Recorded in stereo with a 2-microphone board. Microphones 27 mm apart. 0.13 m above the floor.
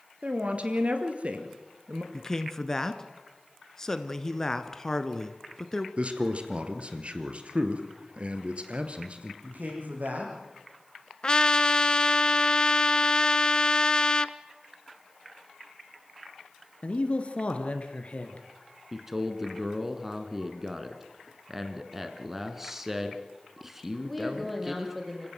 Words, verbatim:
They're wanting in everything. You came for that? Suddenly he laughed heartily, but there... This correspondence ensures truth, and its absence... You came for that? An evil thought had entered her head. He told the girl how he had got it, and at last said, if you we don't... We're going on for the night.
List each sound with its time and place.
0.2 s a woman speaking: 50° right (ahead or behind), 2.5 m
2.1 s a man speaking: 15° left (ahead or behind), 1.3 m
6.0 s a man speaking: 50° right (ahead or behind), 2 m
9.4 s a man speaking: 75° right (ahead or behind), 6.5 m
11.2 s a trumpet: 30° left (ahead or behind), 0.6 m
16.8 s a man speaking: 45° left (ahead or behind), 1.9 m
18.9 s a man speaking: 10° right (ahead or behind), 1.7 m
24.0 s a woman speaking: centre (ahead or behind), 4 m